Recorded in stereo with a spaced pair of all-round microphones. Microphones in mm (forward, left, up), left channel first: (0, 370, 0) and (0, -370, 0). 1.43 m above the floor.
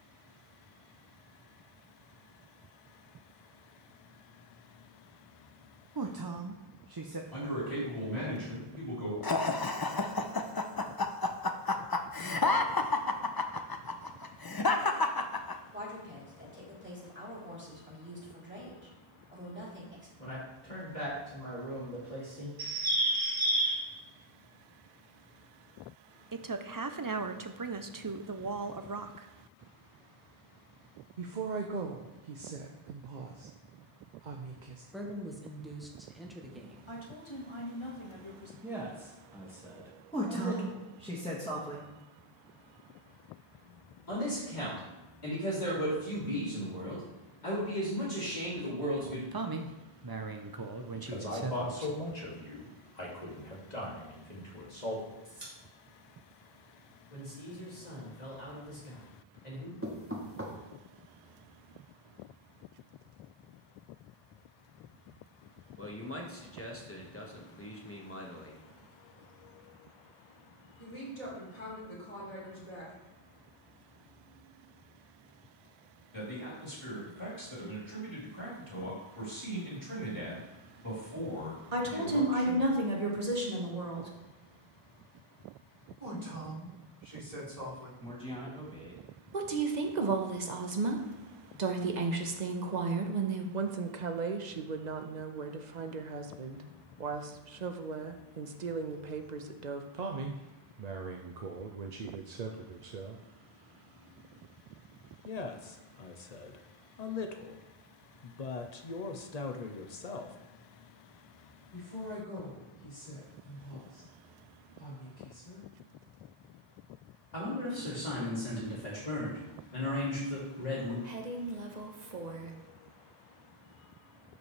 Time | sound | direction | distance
6.0 | a man speaking | 35° right (ahead or behind) | 0.6 m
7.3 | a man speaking | 40° left (ahead or behind) | 3.5 m
9.2 | laughter | 35° left (ahead or behind) | 0.6 m
15.7 | a woman speaking | 15° right (ahead or behind) | 3 m
20.2 | a man speaking | 85° left | 4 m
22.6 | a bird | 45° right (ahead or behind) | 1.9 m
26.3 | a woman speaking | 30° right (ahead or behind) | 0.6 m
31.2 | a woman speaking | 75° right (ahead or behind) | 0.9 m
34.9 | a woman speaking | centre (ahead or behind) | 1.4 m
36.9 | a woman speaking | 40° left (ahead or behind) | 1.5 m
38.6 | a man speaking | 5° right (ahead or behind) | 1.9 m
40.1 | a man speaking | 5° left (ahead or behind) | 1.7 m
44.1 | a man speaking | 85° left | 3.5 m
49.3 | a man speaking | 30° right (ahead or behind) | 0.6 m
50.9 | a man speaking | 65° left (ahead or behind) | 2.5 m
55.2 | a pop | 60° right (ahead or behind) | 2.5 m
57.1 | a man speaking | 65° left (ahead or behind) | 3 m
59.8 | knocking | 15° right (ahead or behind) | 1.3 m
65.8 | a man speaking | 20° left (ahead or behind) | 1.4 m
70.8 | a woman speaking | 60° left (ahead or behind) | 4 m
76.1 | a man speaking | 35° left (ahead or behind) | 3.5 m
81.7 | a woman speaking | 60° right (ahead or behind) | 2.0 m
86.0 | a man speaking | 55° right (ahead or behind) | 4.5 m
88.0 | a man speaking | 5° left (ahead or behind) | 2.5 m
89.3 | a woman speaking | 70° right (ahead or behind) | 1.2 m
93.5 | a woman speaking | 70° right (ahead or behind) | 0.9 m
99.9 | a man speaking | 65° right (ahead or behind) | 0.8 m
105.2 | a man speaking | 60° left (ahead or behind) | 0.8 m
111.7 | a woman speaking | 70° left (ahead or behind) | 4 m
117.3 | a man speaking | 70° left (ahead or behind) | 2.5 m
121.0 | a woman speaking | 65° right (ahead or behind) | 1.1 m